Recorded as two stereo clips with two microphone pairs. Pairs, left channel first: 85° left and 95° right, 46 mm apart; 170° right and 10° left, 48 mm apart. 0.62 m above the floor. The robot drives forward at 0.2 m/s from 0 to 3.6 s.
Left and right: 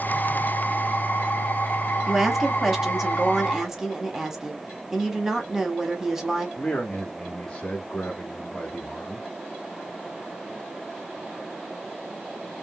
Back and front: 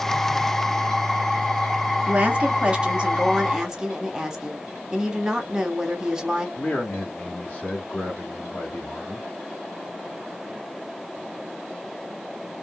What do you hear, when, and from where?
2.1 s a woman speaking: 15° right, 1.0 m; by 6.5 s 35° right, 0.8 m
6.6 s a man speaking: 140° left, 0.7 m